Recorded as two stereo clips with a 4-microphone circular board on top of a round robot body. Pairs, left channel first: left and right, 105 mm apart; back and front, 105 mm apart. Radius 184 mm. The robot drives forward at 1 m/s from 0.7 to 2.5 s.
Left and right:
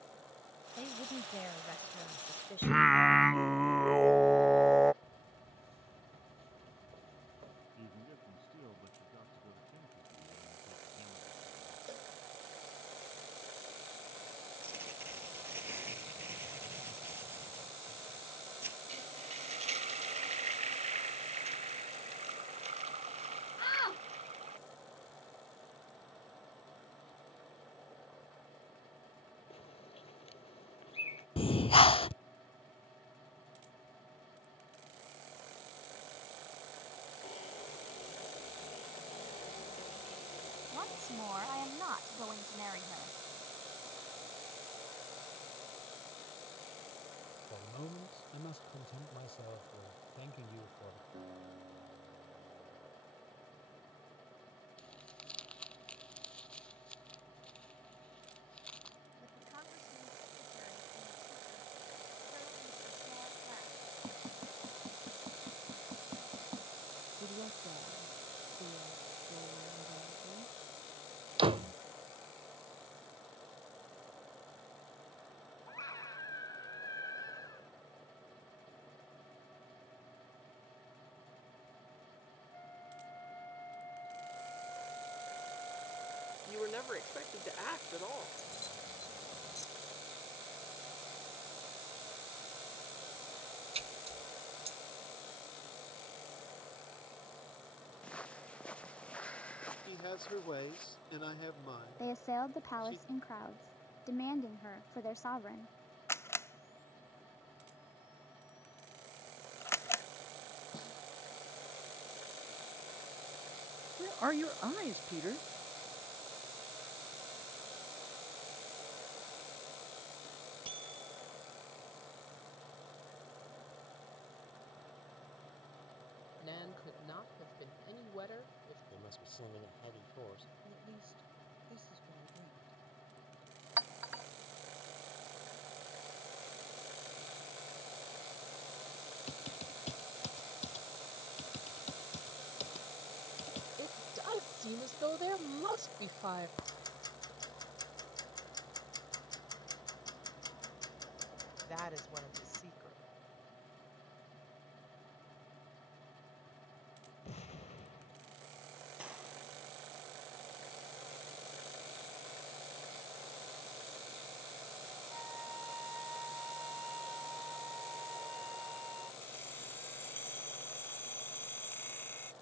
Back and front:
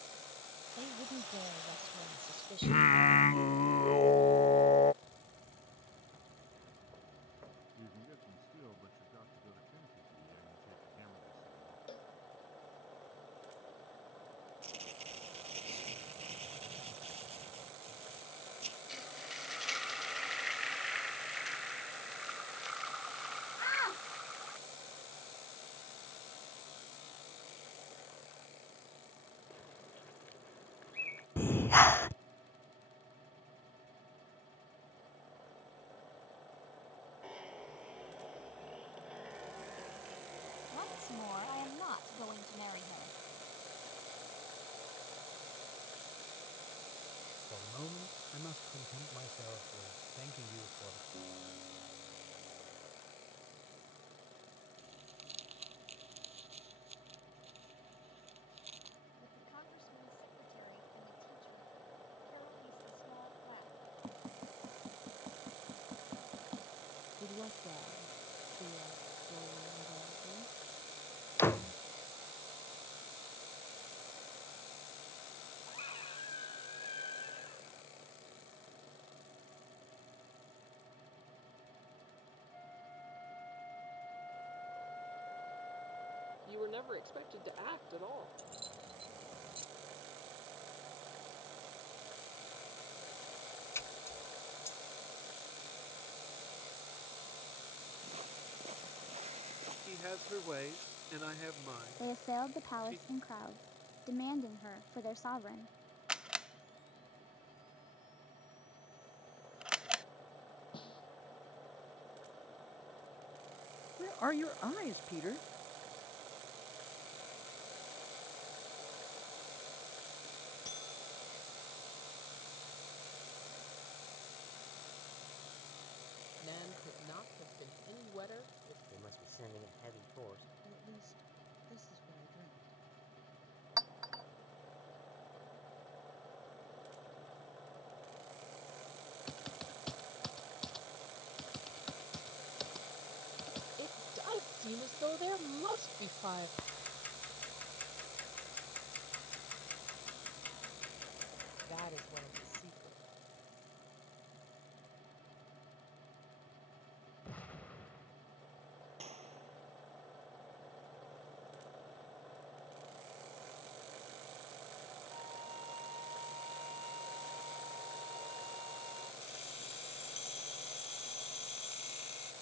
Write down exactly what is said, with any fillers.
Oh, wouldn't dare recognize suspicion. You can get them still, but you've got to go to ten fifty and take the camera back. Once more, I am not going to marry her. For the moment, I must content myself with thanking you for the... With the congressman's secretary and a teacher, Pearl into a small class. With what dog? The uh, rolling Leviathan? You were never expected to act at all. She has her ways, and I have mine. They assailed the palace she... in crowds, demanding her for their sovereign. Where are your eyes, Peter? Nan could not have been any wetter. If they must be sending a heavy force. Or at least, this is what I read. It does seem as though there must be fire. That is one of his secrets.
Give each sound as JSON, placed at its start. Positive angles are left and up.
{"t": 0.8, "sound": "a woman speaking", "azimuth_deg": 15}
{"t": 2.6, "sound": "singing", "azimuth_deg": 180}
{"t": 5.0, "sound": "footsteps", "azimuth_deg": -70}
{"t": 7.8, "sound": "a man speaking", "azimuth_deg": -55}
{"t": 11.9, "sound": "a cowbell", "azimuth_deg": -140}
{"t": 14.6, "sound": "tearing paper", "azimuth_deg": -20}
{"t": 18.9, "sound": "frying", "azimuth_deg": -85}
{"t": 23.6, "sound": "a shout", "azimuth_deg": 125}
{"t": 29.5, "sound": "a bird", "azimuth_deg": 110}
{"t": 31.4, "sound": "breathing", "azimuth_deg": 110}
{"t": 37.2, "sound": "a zipper", "azimuth_deg": 80}
{"t": 40.7, "sound": "a woman speaking", "azimuth_deg": -150}
{"t": 47.5, "sound": "a man speaking", "azimuth_deg": 105}
{"t": 51.1, "sound": "a guitar", "azimuth_deg": -40}
{"t": 54.8, "sound": "crumpling", "azimuth_deg": 10}
{"t": 59.2, "sound": "a woman speaking", "azimuth_deg": -145}
{"t": 64.0, "sound": "tapping", "azimuth_deg": -40}
{"t": 67.2, "sound": "a woman speaking", "azimuth_deg": -70}
{"t": 71.4, "sound": "a door slam", "azimuth_deg": -115}
{"t": 75.7, "sound": "a scream", "azimuth_deg": 145}
{"t": 82.5, "sound": "a flute", "azimuth_deg": 120}
{"t": 86.5, "sound": "a woman speaking", "azimuth_deg": 15}
{"t": 88.4, "sound": "keys jangling", "azimuth_deg": 35}
{"t": 93.7, "sound": "a splash", "azimuth_deg": -115}
{"t": 98.0, "sound": "footsteps", "azimuth_deg": 10}
{"t": 99.9, "sound": "a man speaking", "azimuth_deg": 70}
{"t": 102.0, "sound": "a woman speaking", "azimuth_deg": 140}
{"t": 106.1, "sound": "a camera shutter", "azimuth_deg": 70}
{"t": 110.7, "sound": "a snare drum", "azimuth_deg": 140}
{"t": 114.0, "sound": "a man speaking", "azimuth_deg": -135}
{"t": 120.7, "sound": "a buzzer", "azimuth_deg": -125}
{"t": 126.4, "sound": "a woman speaking", "azimuth_deg": 135}
{"t": 128.9, "sound": "a man speaking", "azimuth_deg": 115}
{"t": 130.6, "sound": "a woman speaking", "azimuth_deg": -55}
{"t": 133.8, "sound": "a clink", "azimuth_deg": -30}
{"t": 139.3, "sound": "typing on a keyboard", "azimuth_deg": 95}
{"t": 143.8, "sound": "a woman speaking", "azimuth_deg": -40}
{"t": 146.6, "sound": "ticking", "azimuth_deg": 110}
{"t": 151.6, "sound": "a woman speaking", "azimuth_deg": 180}
{"t": 157.2, "sound": "an explosion", "azimuth_deg": 105}
{"t": 159.0, "sound": "a clap", "azimuth_deg": -10}
{"t": 165.1, "sound": "a flute", "azimuth_deg": -15}
{"t": 169.2, "sound": "keys jangling", "azimuth_deg": 160}